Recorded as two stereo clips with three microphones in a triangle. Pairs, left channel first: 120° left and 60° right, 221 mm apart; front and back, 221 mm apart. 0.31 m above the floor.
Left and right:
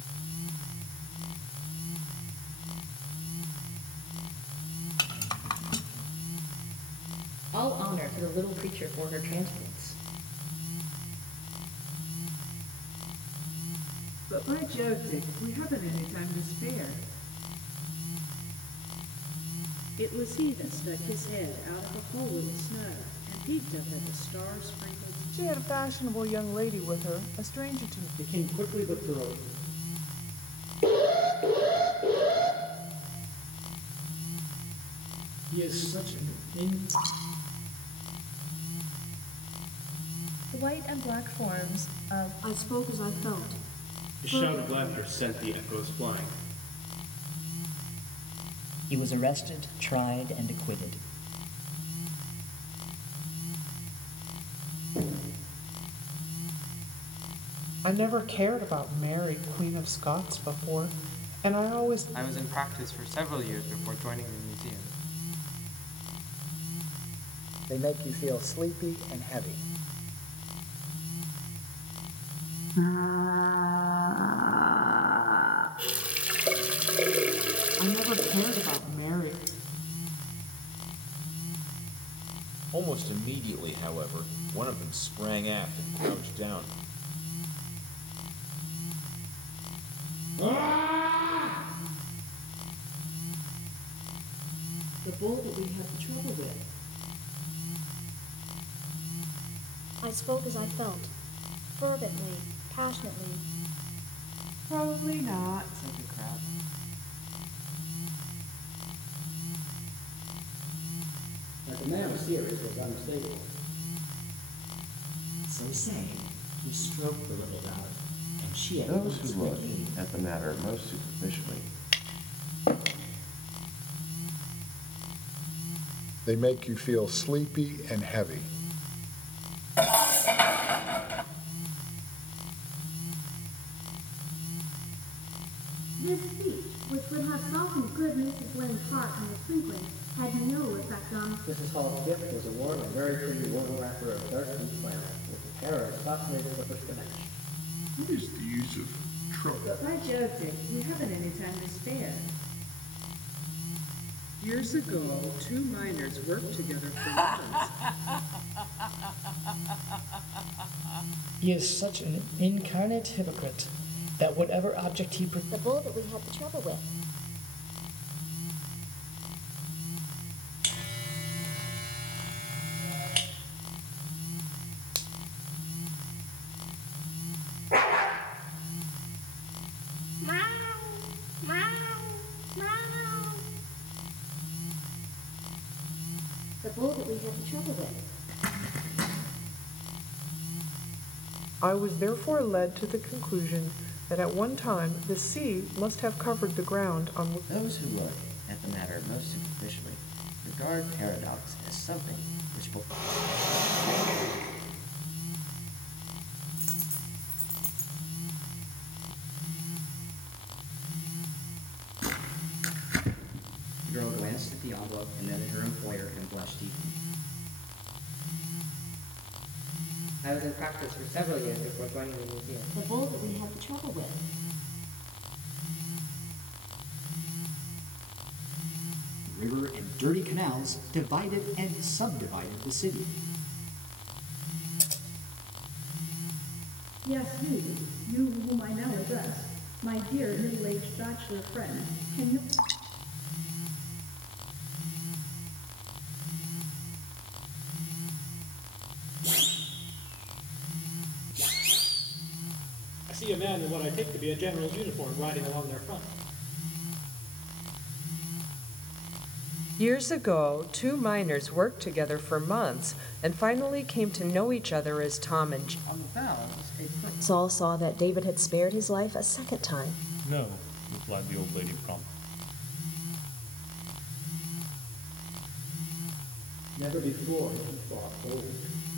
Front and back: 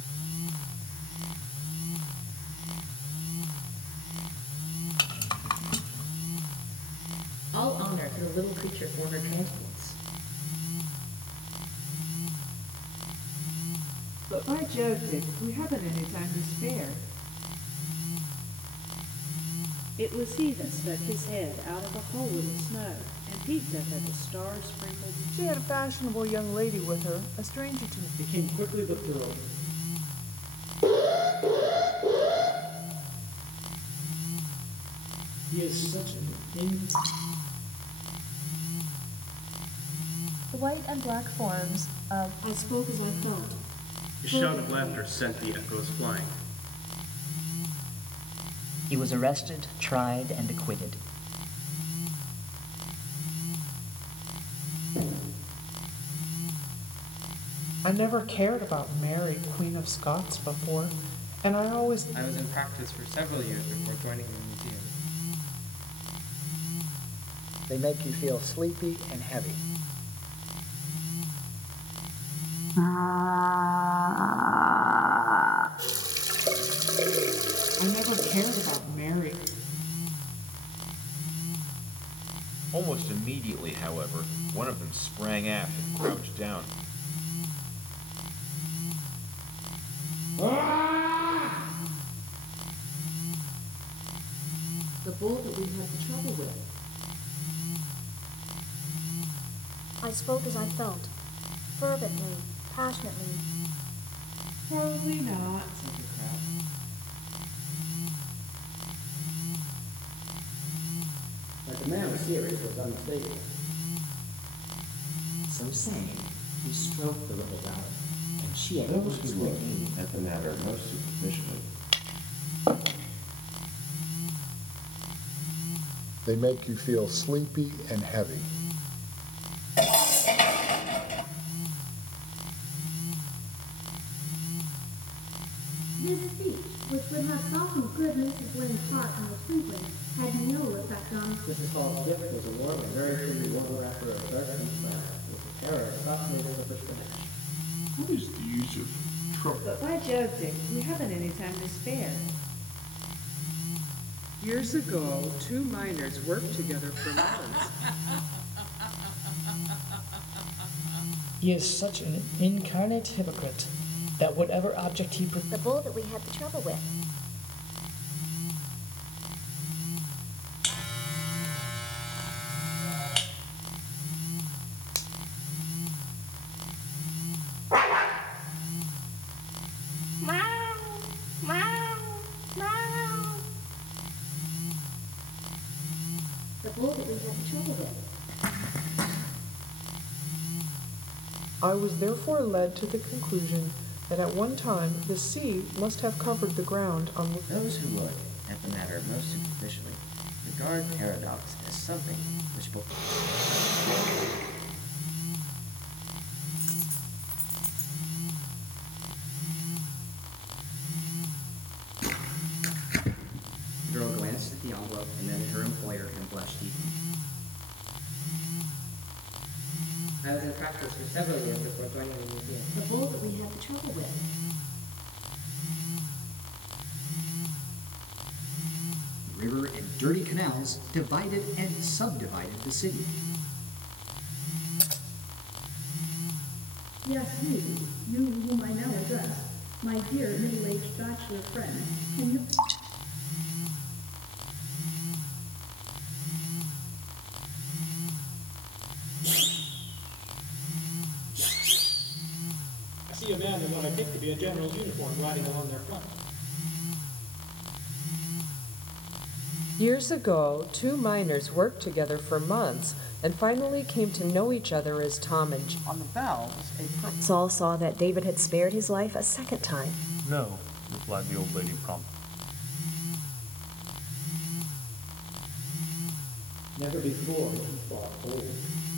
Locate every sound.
5.0 s a rattle: 60° left, 1.0 m
7.5 s a woman speaking: 10° right, 5 m
14.3 s a woman speaking: 110° left, 3 m
20.0 s a woman speaking: 100° left, 4.5 m
25.3 s a woman speaking: 65° left, 1.0 m
28.2 s a man speaking: 140° right, 6.5 m
30.8 s an alarm: 110° right, 9 m
35.5 s a man speaking: 55° right, 5.5 m
36.9 s dripping: 110° right, 8 m
40.5 s a woman speaking: 110° left, 1.8 m
42.4 s a woman speaking: 55° left, 3.5 m
44.2 s a man speaking: 5° right, 4 m
48.9 s a man speaking: 95° left, 1.5 m
55.0 s knocking: 125° right, 9 m
57.8 s a woman speaking: 30° right, 1.6 m
62.1 s a man speaking: 30° left, 2 m
67.7 s a man speaking: 70° left, 0.9 m
72.8 s frying: 80° left, 2.0 m
75.8 s a running tap: 135° right, 0.6 m
77.8 s a woman speaking: 55° left, 3 m
79.5 s cutlery clinking: 25° right, 1.3 m
82.7 s a man speaking: 105° right, 1.4 m
86.0 s a whoosh: 110° right, 0.6 m
90.4 s a scream: 80° right, 9 m
95.0 s a woman speaking: 110° right, 3 m
100.0 s a woman speaking: 45° right, 1.3 m
104.7 s a woman speaking: 135° right, 2.5 m
111.7 s a man speaking: 105° right, 7.5 m
115.5 s a woman speaking: 70° right, 8 m
118.9 s a man speaking: 145° right, 2.5 m
121.9 s tapping: 125° left, 1.3 m
126.3 s a man speaking: 160° right, 0.8 m
129.8 s dishes clattering: 40° left, 1.2 m
136.0 s a woman speaking: 35° right, 3.5 m
141.5 s a man speaking: 10° right, 8.5 m
148.0 s a man speaking: 55° right, 3 m
149.7 s a woman speaking: 90° right, 5.5 m
154.4 s a woman speaking: 90° left, 5 m
157.0 s laughter: 160° right, 1.9 m
161.4 s a man speaking: 35° right, 1.5 m
165.5 s a woman speaking: 80° right, 0.9 m
170.6 s a buzzer: 90° right, 1.9 m
174.9 s a finger snap: 40° right, 0.7 m
177.7 s a dog barking: 105° right, 9.5 m
180.2 s a cat meowing: 85° left, 4.5 m
186.6 s a woman speaking: 20° left, 4 m
188.3 s a zipper: 70° right, 9 m
191.6 s a woman speaking: 175° right, 1.1 m
197.5 s a man speaking: 155° left, 2.5 m
202.9 s a whoosh: 140° right, 7 m
206.6 s a dropped coin: 15° right, 7 m
212.0 s tearing paper: 45° right, 5.5 m
213.9 s a man speaking: 100° right, 5 m
220.2 s a man speaking: 15° right, 6 m
222.8 s a woman speaking: 5° right, 3 m
229.3 s a man speaking: 10° right, 2.5 m
234.8 s scissors: 85° left, 2.5 m
237.1 s a woman speaking: 30° right, 5.5 m
242.5 s dripping: 120° left, 2 m
249.2 s a siren: 30° right, 8 m; by 252.1 s 15° right, 8 m
253.1 s a man speaking: 150° right, 7 m
259.8 s a woman speaking: 35° left, 0.9 m
265.9 s a man speaking: 90° left, 1.8 m
267.2 s a woman speaking: 120° left, 0.8 m
270.2 s a man speaking: 105° left, 1.4 m
276.8 s a man speaking: 55° right, 9 m